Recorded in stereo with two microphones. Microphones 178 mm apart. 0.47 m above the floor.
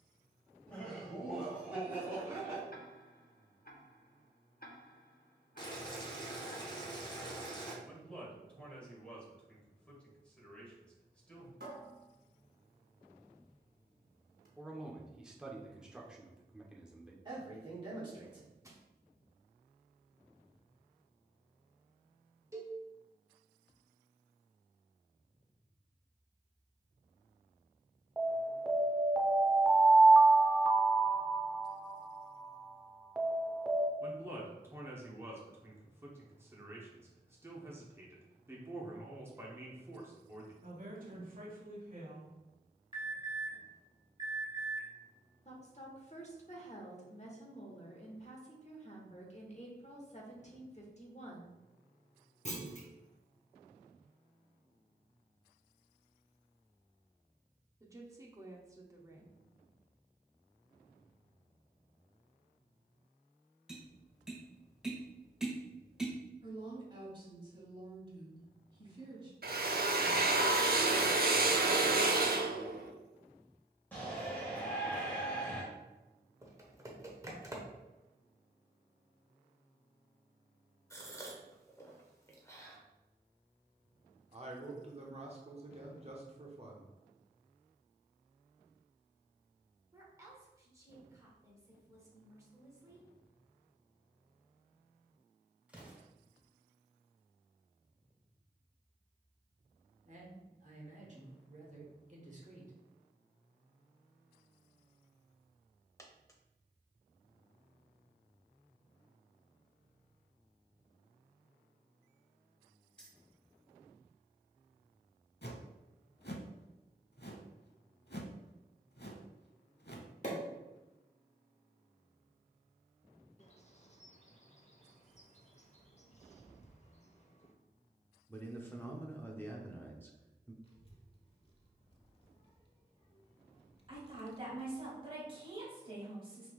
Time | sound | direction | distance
0.7 | laughter | 10° left (ahead or behind) | 2 m
2.7 | ticking | 55° left (ahead or behind) | 0.7 m
5.6 | boiling | 25° left (ahead or behind) | 0.9 m
7.8 | a man speaking | 5° left (ahead or behind) | 1.7 m
11.6 | a cupboard door | 80° right | 1.3 m
14.6 | a man speaking | 5° right (ahead or behind) | 0.8 m
17.2 | a man speaking | 25° right (ahead or behind) | 1.2 m
18.6 | crushing | 20° right (ahead or behind) | 0.6 m
22.5 | a cowbell | 15° right (ahead or behind) | 1.0 m
28.2 | an alarm | 5° right (ahead or behind) | 0.6 m
34.0 | a man speaking | 15° right (ahead or behind) | 1.0 m
40.6 | a woman speaking | 50° right (ahead or behind) | 1.7 m
42.9 | an alarm | 25° right (ahead or behind) | 2 m
45.5 | a woman speaking | 40° left (ahead or behind) | 0.9 m
52.5 | a clunk | 40° left (ahead or behind) | 0.7 m
57.8 | a woman speaking | 15° right (ahead or behind) | 0.7 m
63.7 | tapping | 5° right (ahead or behind) | 1.4 m
66.4 | a woman speaking | 30° right (ahead or behind) | 1.9 m
69.4 | a drill | 60° right (ahead or behind) | 0.6 m
73.9 | a shout | 10° left (ahead or behind) | 2 m
76.4 | typing on a keyboard | 20° right (ahead or behind) | 0.8 m
80.9 | a gasp | 15° left (ahead or behind) | 0.9 m
84.3 | a man speaking | 35° right (ahead or behind) | 0.8 m
89.9 | a woman speaking | 20° right (ahead or behind) | 1.3 m
95.7 | an explosion | 10° right (ahead or behind) | 1.5 m
100.0 | a man speaking | 45° right (ahead or behind) | 1.2 m
106.0 | a dropped coin | 15° left (ahead or behind) | 0.6 m
113.0 | keys jangling | 5° left (ahead or behind) | 1.6 m
115.4 | a whoosh | 70° left (ahead or behind) | 0.6 m
120.2 | a pop | 45° left (ahead or behind) | 1.1 m
123.4 | a bird | 40° left (ahead or behind) | 0.5 m
128.3 | a man speaking | 10° left (ahead or behind) | 0.7 m
130.6 | a child speaking | 35° left (ahead or behind) | 1.0 m
133.9 | a woman speaking | 30° right (ahead or behind) | 1.9 m